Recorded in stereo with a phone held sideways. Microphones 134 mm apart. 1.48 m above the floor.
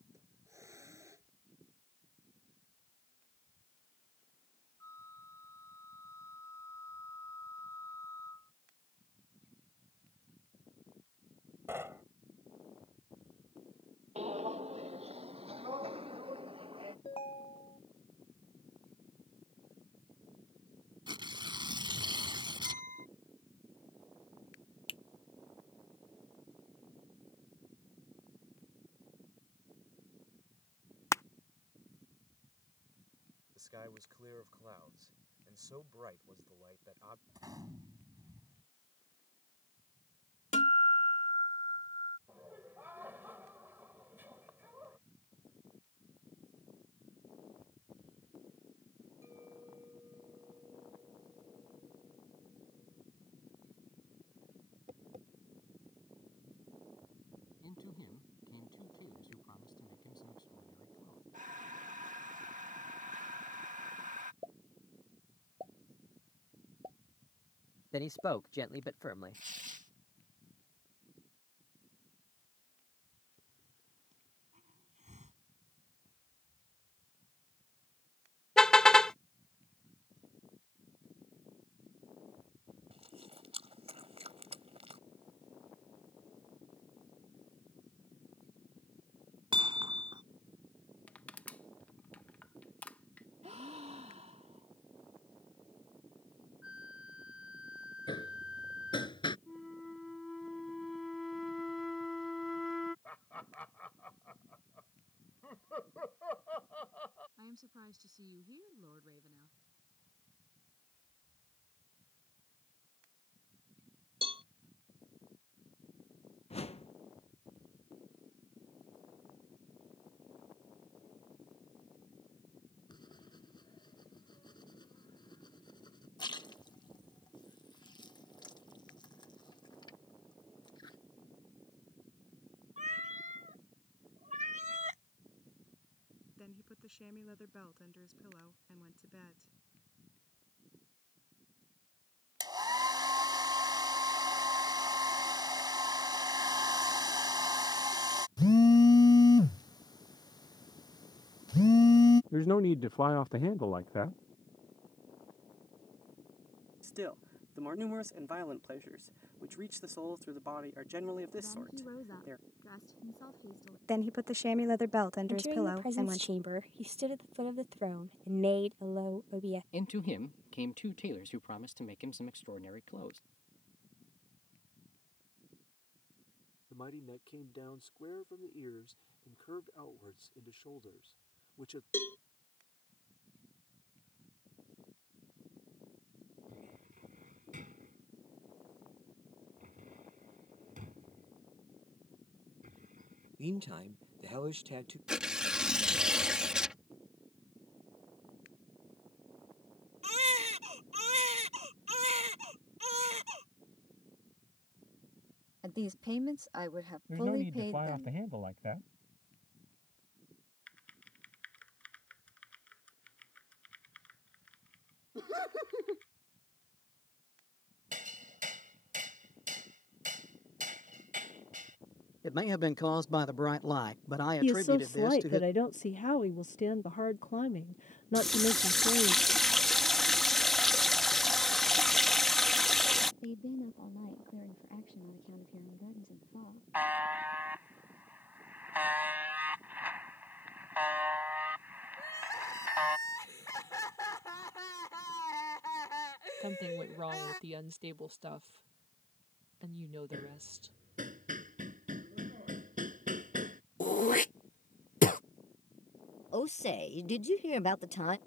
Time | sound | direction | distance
0.1 | a hiss | 25° right (ahead or behind) | ?
4.8 | a flute | 20° left (ahead or behind) | ?
11.7 | knocking | 20° right (ahead or behind) | ?
14.2 | footsteps | 55° right (ahead or behind) | ?
17.1 | a ringtone | 45° left (ahead or behind) | ?
21.1 | tearing paper | 35° right (ahead or behind) | ?
22.6 | a clink | 85° right | ?
24.9 | a finger snap | 40° left (ahead or behind) | ?
31.1 | crushing | 20° left (ahead or behind) | ?
33.5 | a man speaking | 30° right (ahead or behind) | ?
37.3 | a gunshot | 30° right (ahead or behind) | ?
40.5 | a guitar | 55° left (ahead or behind) | ?
42.3 | laughter | 15° right (ahead or behind) | ?
49.2 | a clink | 20° right (ahead or behind) | ?
54.9 | tapping | 70° right (ahead or behind) | ?
57.6 | a man speaking | 30° left (ahead or behind) | ?
61.3 | breathing | 75° right (ahead or behind) | ?
64.4 | a pop | 40° right (ahead or behind) | ?
67.9 | a man speaking | 25° left (ahead or behind) | ?
69.3 | tearing paper | 75° right (ahead or behind) | ?
73.4 | a hiss | 60° right (ahead or behind) | ?
78.6 | a car horn | 5° left (ahead or behind) | ?
82.9 | chewing | 50° right (ahead or behind) | ?
89.5 | hammering | 35° right (ahead or behind) | ?
91.1 | crushing | 10° left (ahead or behind) | ?
93.4 | a gasp | 55° right (ahead or behind) | ?
96.6 | a flute | 10° right (ahead or behind) | ?
98.1 | hammering | 35° left (ahead or behind) | ?
99.5 | a flute | centre (ahead or behind) | ?
103.0 | laughter | 10° left (ahead or behind) | ?
107.4 | a woman speaking | 30° right (ahead or behind) | ?
114.2 | a cowbell | 45° right (ahead or behind) | ?
116.5 | a whoosh | 50° left (ahead or behind) | ?
122.9 | writing | 35° left (ahead or behind) | ?
126.2 | a splash | 35° left (ahead or behind) | ?
132.8 | a cat meowing | 70° right (ahead or behind) | ?
136.4 | a woman speaking | 5° right (ahead or behind) | ?
142.4 | a hair dryer | 30° right (ahead or behind) | ?
148.4 | a phone buzzing | 30° left (ahead or behind) | ?
152.3 | a man speaking | 30° left (ahead or behind) | ?
156.8 | a man speaking | 20° right (ahead or behind) | ?
161.4 | a woman speaking | 25° left (ahead or behind) | ?
163.9 | a woman speaking | 20° right (ahead or behind) | ?
165.3 | a woman speaking | 50° right (ahead or behind) | ?
169.7 | a man speaking | 70° left (ahead or behind) | ?
176.7 | a man speaking | 40° left (ahead or behind) | ?
181.9 | a cowbell | 15° left (ahead or behind) | ?
186.5 | a cupboard door | 80° right | ?
193.4 | a man speaking | 45° right (ahead or behind) | ?
195.1 | tearing paper | 5° right (ahead or behind) | ?
200.0 | a baby crying | 55° right (ahead or behind) | ?
205.6 | a woman speaking | 30° right (ahead or behind) | ?
207.1 | a man speaking | 75° right (ahead or behind) | ?
210.7 | typing on a keyboard | 10° left (ahead or behind) | ?
215.2 | laughter | 35° right (ahead or behind) | ?
217.9 | hammering | 80° right | ?
222.2 | a man speaking | 30° left (ahead or behind) | ?
224.4 | a woman speaking | 65° left (ahead or behind) | ?
228.2 | a running tap | 5° left (ahead or behind) | ?
233.2 | a woman speaking | 85° left | ?
236.7 | a buzzer | 15° right (ahead or behind) | ?
242.0 | crying | 25° left (ahead or behind) | ?
246.4 | a woman speaking | 50° right (ahead or behind) | ?
250.1 | hammering | 80° right | ?
253.8 | throat clearing | 80° left | ?
256.3 | a woman speaking | 60° left (ahead or behind) | ?